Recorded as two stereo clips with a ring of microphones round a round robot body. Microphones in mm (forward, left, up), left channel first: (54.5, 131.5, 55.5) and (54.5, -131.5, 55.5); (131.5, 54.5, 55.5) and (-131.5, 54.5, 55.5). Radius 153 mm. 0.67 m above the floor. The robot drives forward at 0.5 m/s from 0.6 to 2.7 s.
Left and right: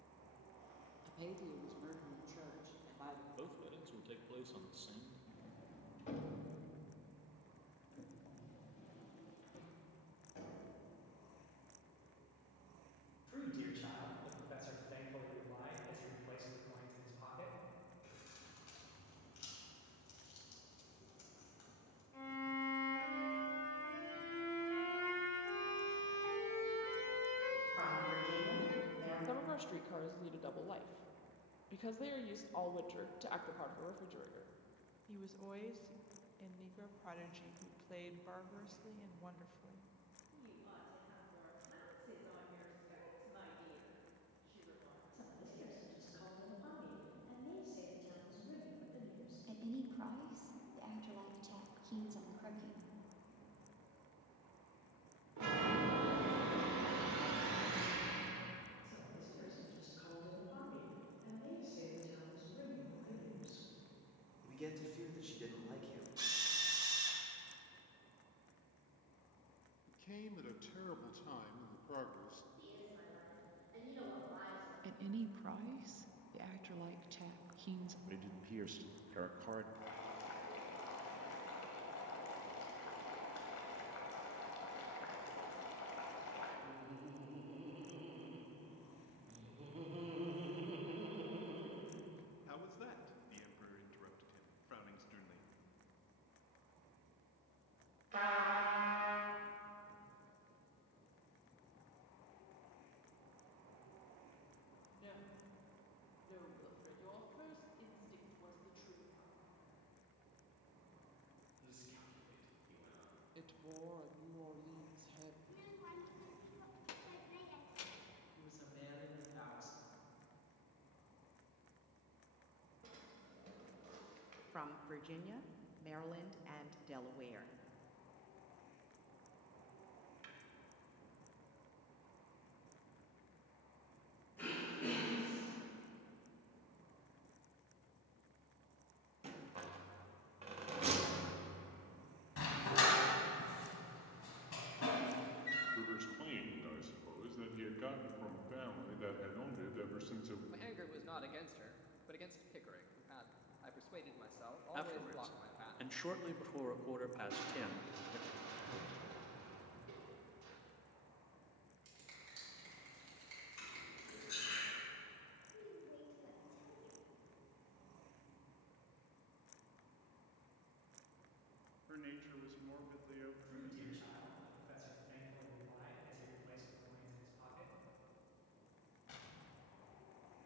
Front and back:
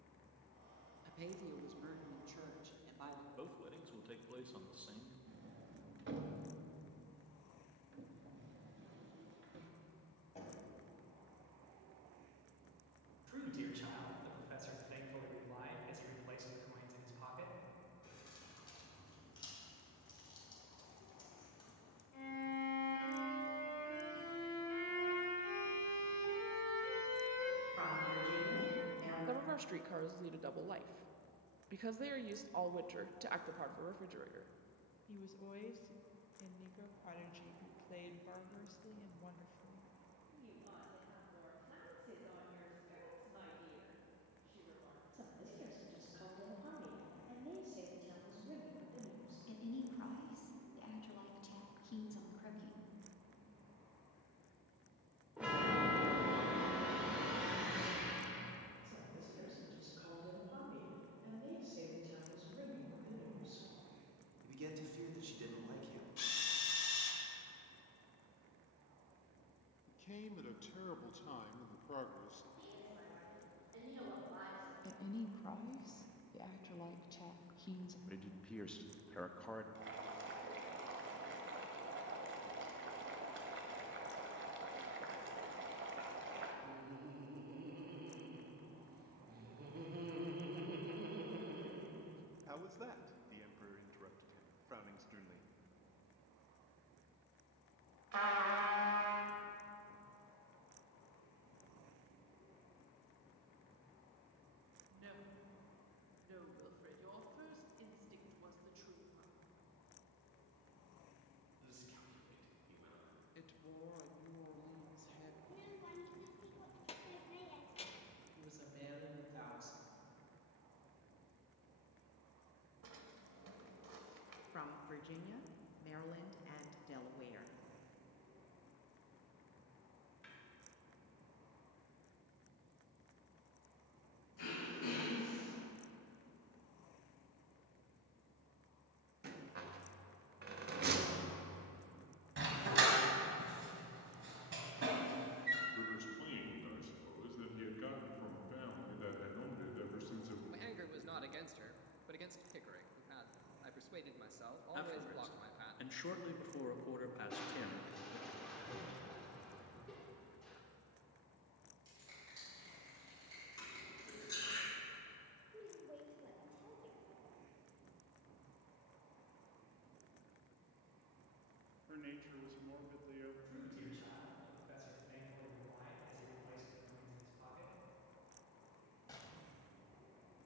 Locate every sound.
1.1 s a woman speaking: 150° right, 0.7 m; by 3.3 s 170° right, 1.3 m
3.4 s a man speaking: 105° right, 0.9 m
5.3 s a sliding door: 150° left, 1.2 m
10.3 s knocking: 65° left, 3 m
13.3 s a man speaking: 165° left, 2.5 m
18.0 s keys jangling: 75° left, 3 m
22.1 s a violin: 10° left, 3.5 m
27.8 s a woman speaking: 170° right, 4 m
29.3 s a woman speaking: 145° left, 0.5 m
35.1 s a woman speaking: 5° left, 0.7 m
40.3 s a woman speaking: 125° right, 1.4 m
45.1 s a woman speaking: 120° left, 1.6 m
49.5 s a woman speaking: 15° right, 1.6 m
55.4 s a chime: 95° right, 1.9 m
58.8 s a woman speaking: 135° left, 3 m
64.4 s a man speaking: straight behind, 1.6 m
66.2 s a drill: 15° right, 1.8 m
69.9 s a man speaking: 50° left, 0.7 m
72.6 s a woman speaking: 140° right, 1.9 m
74.8 s a woman speaking: 70° right, 0.6 m
78.1 s a man speaking: 85° right, 0.6 m
79.8 s boiling: 135° left, 1.3 m
86.6 s laughter: 145° right, 1.0 m
92.5 s a man speaking: 105° left, 0.9 m
98.1 s a trumpet: 155° right, 1.4 m
104.9 s a woman speaking: 160° left, 1.5 m
111.6 s a man speaking: 150° right, 2.5 m
113.3 s a woman speaking: 25° right, 0.7 m
115.4 s a child speaking: 65° left, 1.0 m
118.4 s a woman speaking: 125° left, 2.5 m
122.8 s a drawer: 155° right, 0.9 m
124.5 s a woman speaking: 5° right, 0.7 m
130.2 s a snare drum: 85° right, 1.3 m
134.4 s throat clearing: 5° left, 3.5 m
139.2 s a rattle: 145° right, 0.9 m
142.4 s a dog barking: 135° left, 2 m
145.8 s a man speaking: 5° right, 1.6 m
150.5 s a man speaking: 175° left, 0.6 m
154.7 s a man speaking: 5° left, 0.9 m
157.3 s crushing: 90° right, 1.3 m
161.8 s a finger snap: 105° right, 4.5 m
163.6 s cutlery clinking: 75° left, 4.5 m
165.5 s a woman speaking: 95° left, 3 m
171.9 s a man speaking: 130° right, 1.0 m
173.4 s a man speaking: 125° right, 4.5 m
179.1 s an explosion: 75° left, 1.2 m